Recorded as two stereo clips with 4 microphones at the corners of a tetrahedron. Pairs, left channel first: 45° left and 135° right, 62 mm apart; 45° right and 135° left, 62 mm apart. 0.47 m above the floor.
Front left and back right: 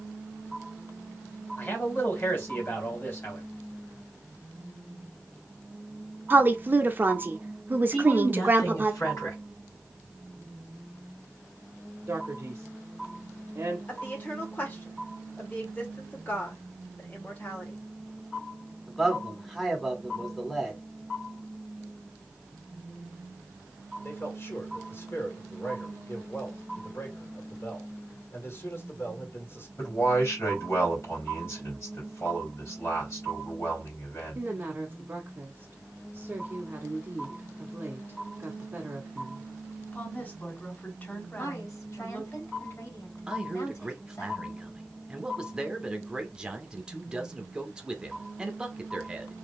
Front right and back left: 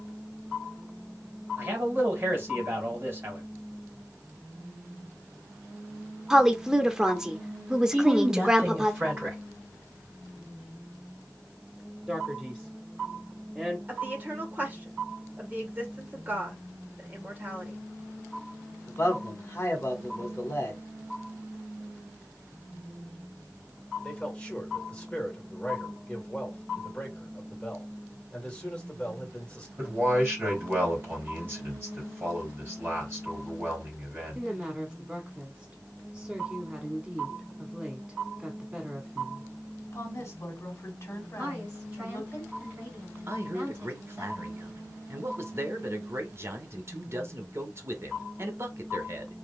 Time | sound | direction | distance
1.6 | a man speaking | 90° left | 2.5 m
6.3 | a woman speaking | 155° right | 0.8 m
7.9 | a woman speaking | 70° left | 3.5 m
12.1 | a man speaking | 145° right | 1.0 m
13.9 | a woman speaking | 85° left | 1.7 m
18.9 | a man speaking | 40° right | 1.8 m
24.0 | a man speaking | 20° left | 1.8 m
29.8 | a man speaking | 80° left | 3.5 m
34.4 | a woman speaking | 165° right | 1.3 m
39.9 | a woman speaking | 15° right | 1.6 m
41.4 | a woman speaking | 80° left | 3.5 m
43.3 | a man speaking | 155° left | 0.9 m